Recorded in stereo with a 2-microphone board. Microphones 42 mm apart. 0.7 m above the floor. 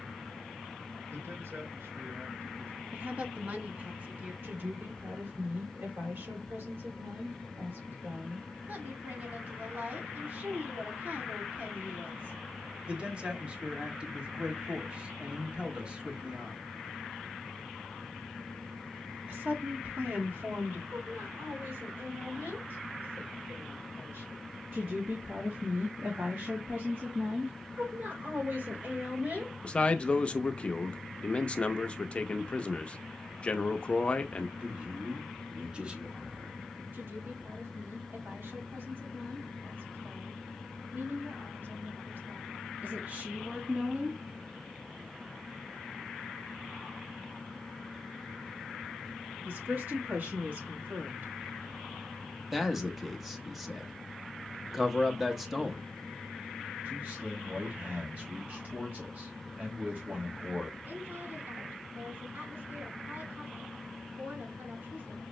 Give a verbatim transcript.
But how about the money, Patsy dear? Should you be proud of me if I showed presence of mind? asked Brownie. Let me bring it into the light and show you what a kind old penny is. The dense atmosphere acted with great force and impelled us swiftly on. A sudden plan formed. But not always an ill moment, said Kitty harshly. Should you be proud of me if I showed presence of mind? But not always an ailment. Besides those who were killed, immense numbers were taken prisoners. General Croy and to you, Regis Lord. Should you be proud of me if I showed presence of mind? asked Polly, leaning her arms on her mother's lap. Is it she worth knowing? His first impression was confirmed. That is the case, he said. Cover up that stone. Two slim white hands reached towards us, and with one accord. Inside the light, there is an atmosphere of quiet confidence, born of unobtrusive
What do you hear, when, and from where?
1.1 s a man speaking: 75° right (ahead or behind), 3 m
2.9 s a woman speaking: 35° right (ahead or behind), 0.7 m
4.4 s a woman speaking: 60° right (ahead or behind), 2 m
8.7 s a woman speaking: 45° right (ahead or behind), 1.7 m
12.9 s a man speaking: 25° right (ahead or behind), 1.3 m
19.3 s a woman speaking: 50° right (ahead or behind), 1.6 m
20.9 s a woman speaking: 65° right (ahead or behind), 3 m
24.7 s a woman speaking: 50° right (ahead or behind), 1.4 m
27.8 s a woman speaking: 50° right (ahead or behind), 2.5 m
29.6 s a man speaking: 30° left (ahead or behind), 0.5 m
34.6 s a man speaking: 20° right (ahead or behind), 1.1 m
36.9 s a woman speaking: 55° right (ahead or behind), 3 m
42.8 s a woman speaking: 40° right (ahead or behind), 1.3 m
49.5 s a woman speaking: 45° right (ahead or behind), 1.1 m
52.5 s a man speaking: centre (ahead or behind), 0.7 m
56.9 s a man speaking: 40° right (ahead or behind), 1.2 m
60.9 s a woman speaking: 50° right (ahead or behind), 3 m